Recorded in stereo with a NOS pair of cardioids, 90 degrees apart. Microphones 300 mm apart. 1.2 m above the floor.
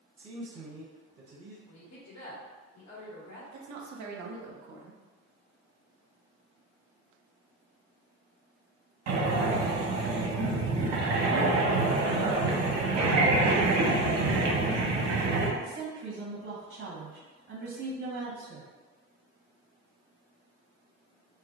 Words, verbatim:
Seems to me that to these... When he picked it up, he uttered a breath. That's not so very long ago, Cora. Sentries on the bluff challenged and received no answer.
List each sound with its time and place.
0.2 s a man speaking: 45° right, 1.0 m
1.7 s a woman speaking: 60° left, 1.1 m
3.5 s a woman speaking: 70° right, 0.7 m
9.1 s breathing: 60° right, 0.7 m
15.6 s a woman speaking: 40° right, 1.0 m